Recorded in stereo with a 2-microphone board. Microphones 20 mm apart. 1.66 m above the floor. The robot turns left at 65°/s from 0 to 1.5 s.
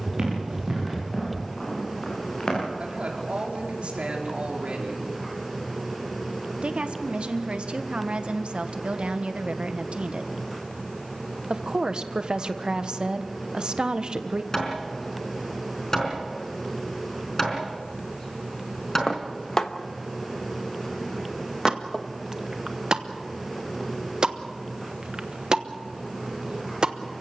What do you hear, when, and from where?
0.2 s running footsteps: 55° right (ahead or behind), 8.5 m; by 2.7 s 40° left (ahead or behind), 10.5 m
2.8 s a woman speaking: 70° right (ahead or behind), 4.5 m
6.6 s a woman speaking: 65° right (ahead or behind), 1.5 m
11.5 s a woman speaking: 45° right (ahead or behind), 1.2 m
14.5 s hammering: 20° left (ahead or behind), 4 m
19.1 s dishes clattering: 25° left (ahead or behind), 1.1 m
21.7 s a pop: 45° right (ahead or behind), 1.1 m